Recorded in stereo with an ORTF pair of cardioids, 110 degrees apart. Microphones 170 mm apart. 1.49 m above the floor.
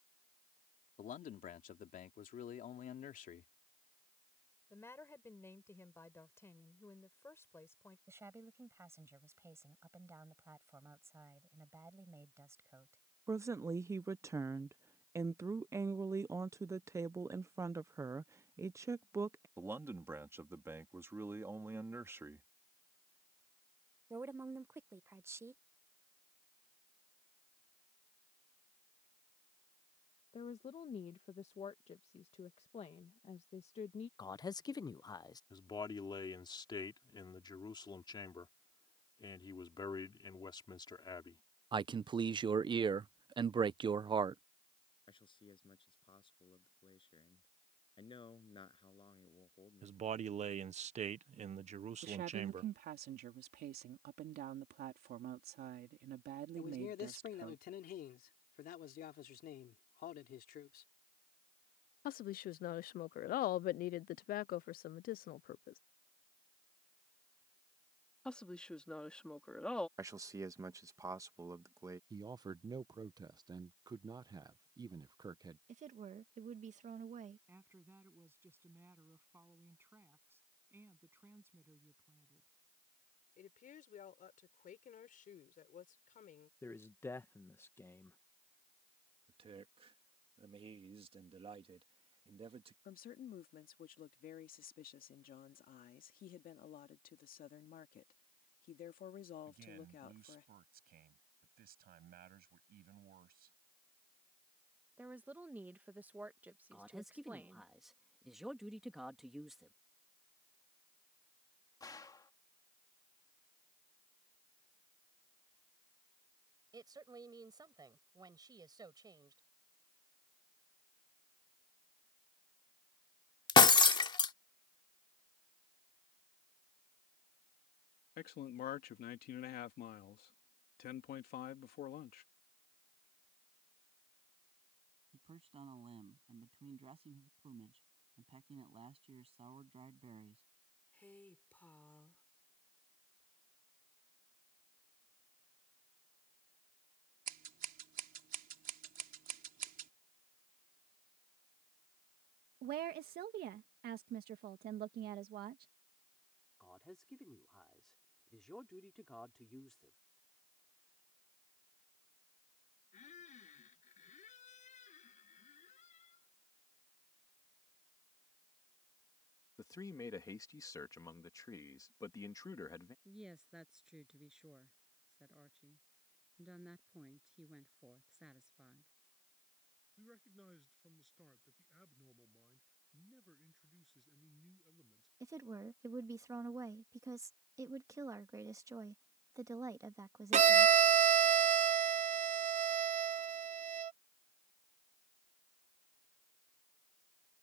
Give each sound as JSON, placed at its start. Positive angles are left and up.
{"t": 1.0, "sound": "a man speaking", "azimuth_deg": 55}
{"t": 4.7, "sound": "a woman speaking", "azimuth_deg": 15}
{"t": 8.1, "sound": "a woman speaking", "azimuth_deg": -15}
{"t": 13.3, "sound": "a woman speaking", "azimuth_deg": -15}
{"t": 19.6, "sound": "a man speaking", "azimuth_deg": -15}
{"t": 24.1, "sound": "a woman speaking", "azimuth_deg": -15}
{"t": 30.3, "sound": "a woman speaking", "azimuth_deg": 40}
{"t": 34.2, "sound": "a man speaking", "azimuth_deg": 25}
{"t": 35.5, "sound": "a man speaking", "azimuth_deg": 25}
{"t": 41.7, "sound": "a man speaking", "azimuth_deg": -30}
{"t": 45.1, "sound": "a man speaking", "azimuth_deg": 30}
{"t": 49.8, "sound": "a man speaking", "azimuth_deg": -45}
{"t": 52.0, "sound": "a woman speaking", "azimuth_deg": -70}
{"t": 56.6, "sound": "a man speaking", "azimuth_deg": 60}
{"t": 62.0, "sound": "a woman speaking", "azimuth_deg": 60}
{"t": 68.2, "sound": "a woman speaking", "azimuth_deg": 5}
{"t": 70.0, "sound": "a man speaking", "azimuth_deg": -20}
{"t": 72.1, "sound": "a man speaking", "azimuth_deg": -25}
{"t": 75.7, "sound": "a woman speaking", "azimuth_deg": -45}
{"t": 77.5, "sound": "a woman speaking", "azimuth_deg": -15}
{"t": 83.4, "sound": "a woman speaking", "azimuth_deg": 50}
{"t": 86.6, "sound": "a man speaking", "azimuth_deg": 15}
{"t": 89.3, "sound": "a man speaking", "azimuth_deg": -35}
{"t": 92.8, "sound": "a woman speaking", "azimuth_deg": 60}
{"t": 99.5, "sound": "a man speaking", "azimuth_deg": -65}
{"t": 105.0, "sound": "a woman speaking", "azimuth_deg": -10}
{"t": 106.7, "sound": "a man speaking", "azimuth_deg": 0}
{"t": 111.8, "sound": "a gunshot", "azimuth_deg": 20}
{"t": 116.7, "sound": "a woman speaking", "azimuth_deg": -25}
{"t": 123.5, "sound": "breaking glass", "azimuth_deg": 30}
{"t": 128.2, "sound": "a man speaking", "azimuth_deg": 65}
{"t": 135.1, "sound": "a man speaking", "azimuth_deg": -35}
{"t": 140.9, "sound": "a woman speaking", "azimuth_deg": 10}
{"t": 147.3, "sound": "scissors", "azimuth_deg": -55}
{"t": 152.6, "sound": "a woman speaking", "azimuth_deg": -65}
{"t": 156.6, "sound": "a man speaking", "azimuth_deg": 5}
{"t": 162.9, "sound": "a squeak", "azimuth_deg": 45}
{"t": 169.6, "sound": "a man speaking", "azimuth_deg": 20}
{"t": 173.1, "sound": "a woman speaking", "azimuth_deg": -5}
{"t": 180.0, "sound": "a man speaking", "azimuth_deg": 0}
{"t": 185.2, "sound": "a woman speaking", "azimuth_deg": -20}
{"t": 190.3, "sound": "a violin", "azimuth_deg": -45}